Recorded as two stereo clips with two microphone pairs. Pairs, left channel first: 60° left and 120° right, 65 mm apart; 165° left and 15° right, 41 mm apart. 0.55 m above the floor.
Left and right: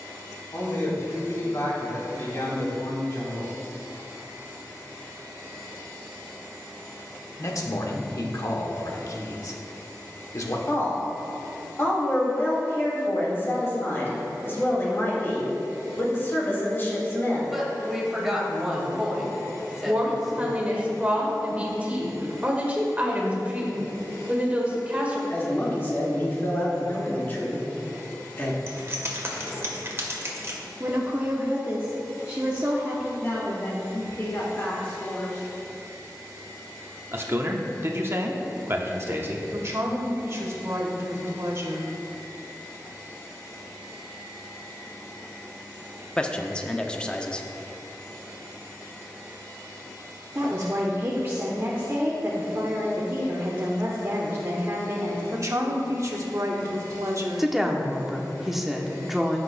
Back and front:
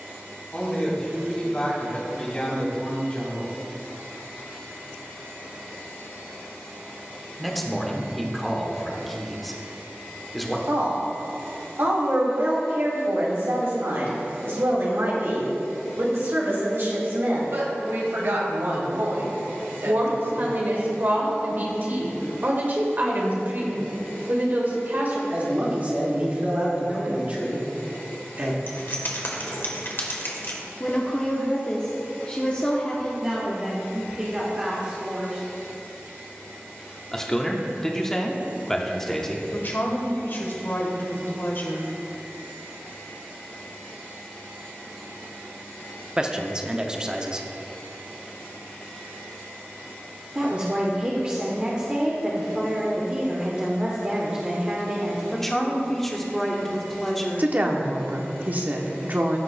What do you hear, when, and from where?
0.5 s a man speaking: 100° left, 3 m
7.4 s a man speaking: 75° left, 1.1 m
10.7 s a woman speaking: straight ahead, 2.5 m
17.5 s a woman speaking: 40° right, 2 m
19.9 s a woman speaking: 55° right, 1.8 m
25.3 s a man speaking: 15° left, 1.7 m
28.7 s keys jangling: 165° right, 1.5 m
30.8 s a woman speaking: 155° right, 0.9 m
33.2 s a woman speaking: 35° left, 1.6 m
37.1 s a man speaking: 125° right, 1.0 m
39.5 s a woman speaking: 165° right, 1.6 m
46.2 s a man speaking: straight ahead, 0.6 m
50.4 s a woman speaking: 75° right, 1.1 m
55.3 s a woman speaking: 115° right, 1.2 m
57.4 s a woman speaking: 40° right, 1.0 m